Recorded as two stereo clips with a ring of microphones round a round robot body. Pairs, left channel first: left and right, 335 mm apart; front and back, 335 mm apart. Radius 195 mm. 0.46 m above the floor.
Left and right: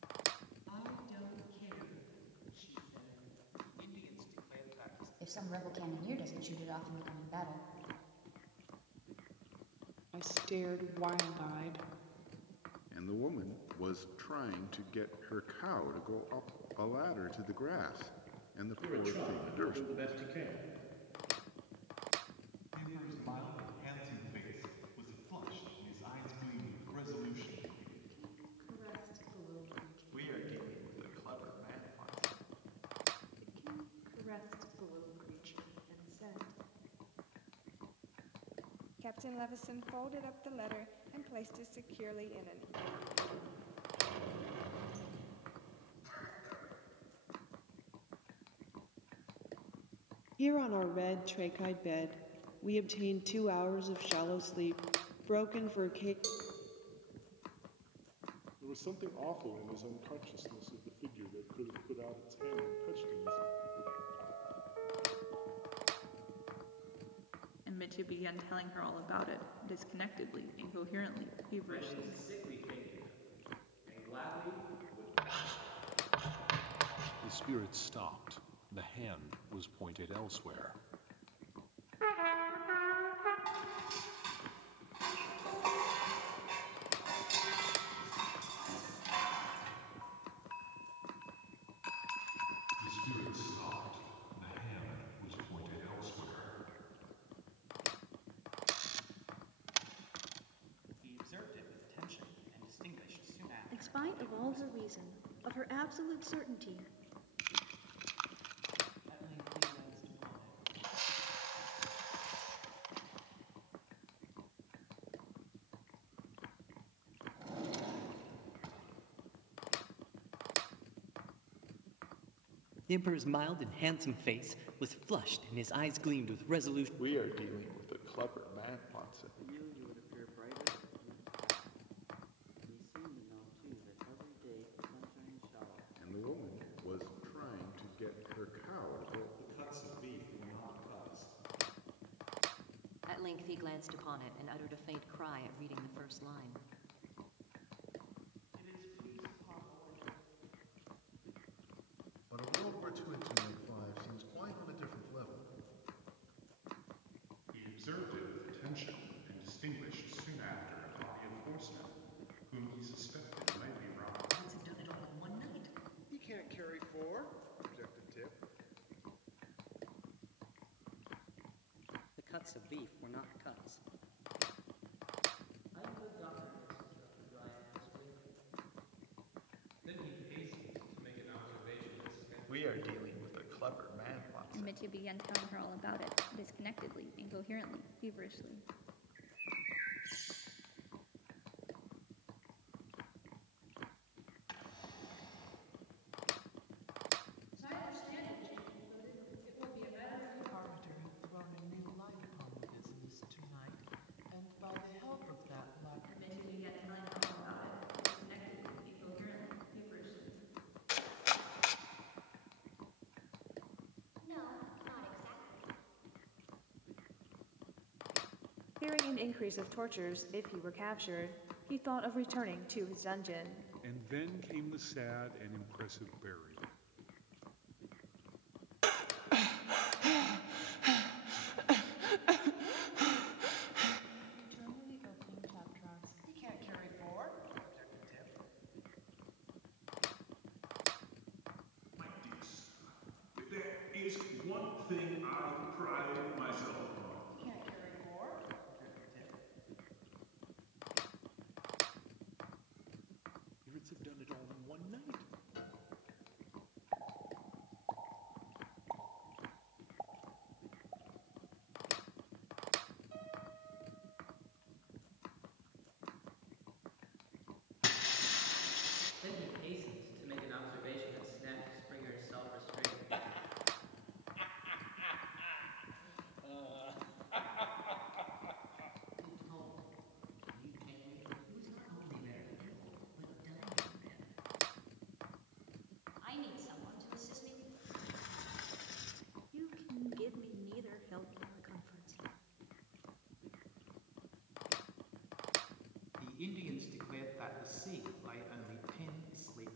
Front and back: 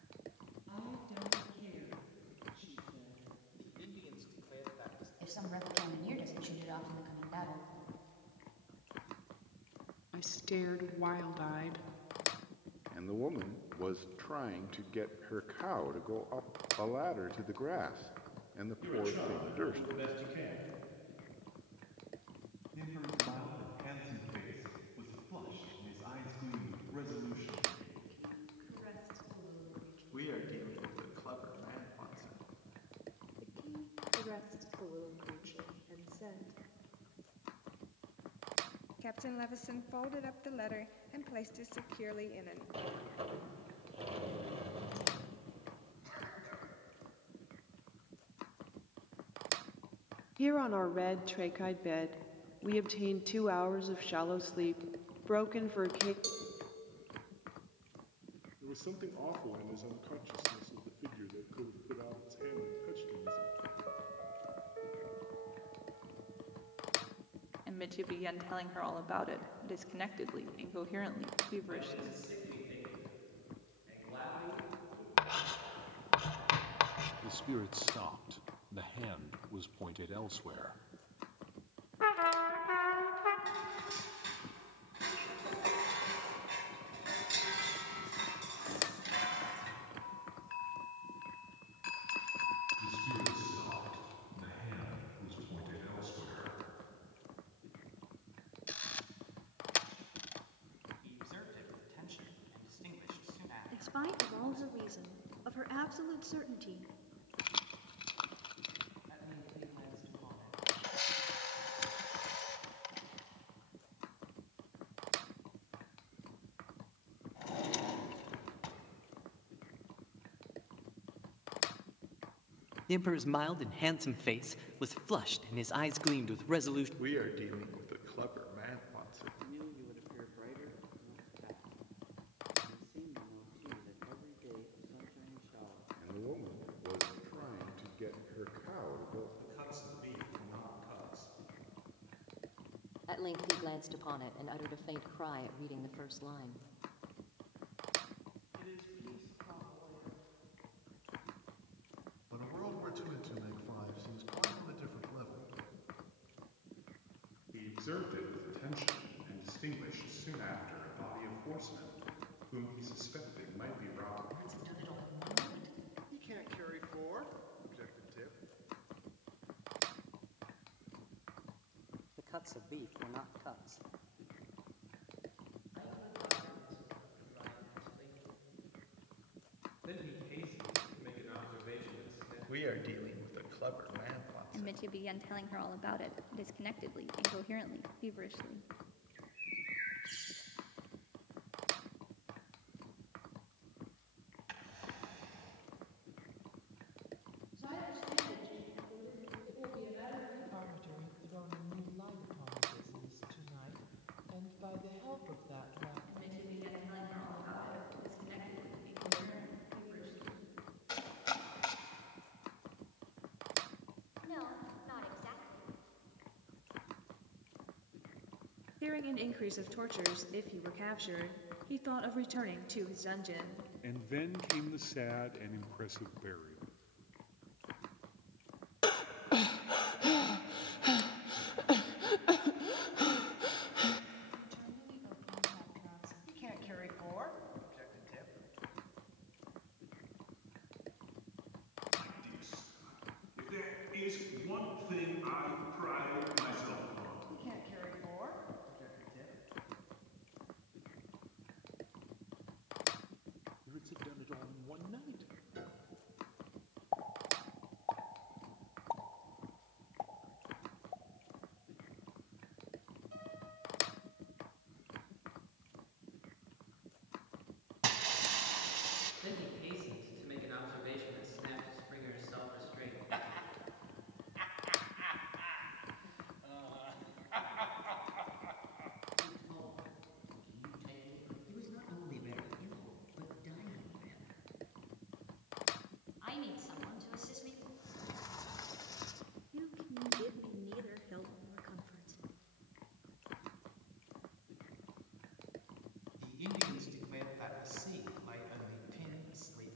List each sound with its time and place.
0.7 s a woman speaking: 105° left, 5 m
3.6 s a man speaking: 75° left, 2.5 m
5.2 s a woman speaking: 170° right, 4 m
10.1 s a woman speaking: 25° right, 1.6 m
12.9 s a man speaking: 95° left, 0.9 m
18.8 s a man speaking: 150° right, 8 m
22.8 s a man speaking: 95° left, 3.5 m
27.9 s a woman speaking: 170° right, 6 m
30.1 s a man speaking: 80° right, 5 m
33.4 s a woman speaking: 100° right, 1.8 m
39.0 s a woman speaking: 35° right, 0.9 m
42.7 s a sliding door: 105° right, 1.8 m
46.0 s a cough: 140° left, 5 m
50.4 s a woman speaking: 80° left, 0.8 m
56.2 s a cowbell: 140° right, 3 m
58.6 s a man speaking: 155° right, 1.6 m
62.4 s a piano: 120° right, 1.6 m
67.7 s a woman speaking: 90° left, 1.2 m
71.7 s a man speaking: 175° left, 8.5 m
75.2 s writing: 35° right, 1.2 m
77.2 s a man speaking: 135° right, 0.8 m
82.0 s a trumpet: 30° right, 1.7 m
83.5 s dishes clattering: 125° right, 2.5 m
90.0 s a doorbell: 65° left, 3 m
92.8 s a man speaking: 120° left, 4.5 m
98.7 s a camera shutter: 85° right, 0.8 m
101.0 s a man speaking: 155° right, 4 m
103.7 s a woman speaking: 140° right, 1.4 m
107.4 s keys jangling: 70° right, 0.5 m
109.1 s a woman speaking: 160° right, 3.5 m
110.7 s a camera shutter: 55° right, 2.5 m
117.3 s a drawer: 15° right, 1.9 m
122.9 s a man speaking: 90° right, 0.7 m
127.0 s a man speaking: 155° left, 1.5 m
129.4 s a man speaking: 130° right, 1.7 m
136.0 s a man speaking: 125° left, 1.6 m
139.4 s a man speaking: 160° left, 6.5 m
143.1 s a woman speaking: 75° right, 1.4 m
148.6 s a woman speaking: 105° right, 3 m
152.3 s a man speaking: 135° left, 3 m
157.5 s a man speaking: 100° right, 8 m
164.3 s a man speaking: 140° left, 4 m
166.1 s a man speaking: 140° left, 1.8 m
172.2 s a man speaking: 110° left, 0.9 m
175.7 s a man speaking: 165° right, 7 m
179.8 s a man speaking: 95° right, 8.5 m
182.5 s a man speaking: 120° right, 2.5 m
184.5 s a woman speaking: 45° left, 0.8 m
189.2 s a bird: 170° right, 4.5 m
194.5 s a drawer: 165° left, 2 m
197.6 s a woman speaking: 100° left, 8 m
200.5 s a woman speaking: 105° left, 2 m
206.1 s a woman speaking: 130° left, 8.5 m
210.9 s chopping: 80° left, 0.5 m
214.2 s a woman speaking: 45° right, 3 m
218.8 s a woman speaking: 170° right, 1.3 m
223.8 s a man speaking: 55° right, 0.9 m
228.8 s breathing: 75° right, 0.9 m
234.4 s a woman speaking: 175° left, 3.5 m
236.3 s a man speaking: 85° right, 4.5 m
242.0 s a man speaking: 145° right, 6 m
247.3 s a man speaking: 95° right, 3.5 m
253.7 s a man speaking: 120° right, 1.2 m
255.6 s a piano: 115° left, 1.2 m
256.9 s a pop: 15° right, 1.4 m
263.1 s a piano: 135° right, 5.5 m
267.8 s breaking glass: 145° left, 1.1 m
269.2 s a man speaking: 135° right, 8.5 m
273.1 s laughter: 160° left, 3 m
279.2 s a man speaking: 130° right, 6.5 m
281.5 s a man speaking: 65° right, 8.5 m
286.2 s a woman speaking: 90° right, 6 m
287.6 s a sliding door: 70° left, 0.6 m
289.5 s a woman speaking: 130° right, 1.5 m
296.2 s a man speaking: 175° right, 4.5 m